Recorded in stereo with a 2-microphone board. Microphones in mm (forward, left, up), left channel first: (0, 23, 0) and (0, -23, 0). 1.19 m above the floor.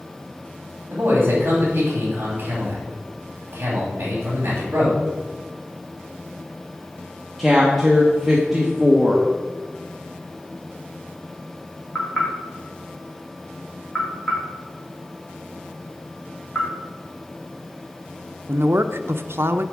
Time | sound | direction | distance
0.9 | a man speaking | 40° right (ahead or behind) | 3 m
7.4 | a woman speaking | 5° right (ahead or behind) | 1.0 m
11.9 | knocking | 15° left (ahead or behind) | 2.5 m
18.5 | a woman speaking | 60° right (ahead or behind) | 0.5 m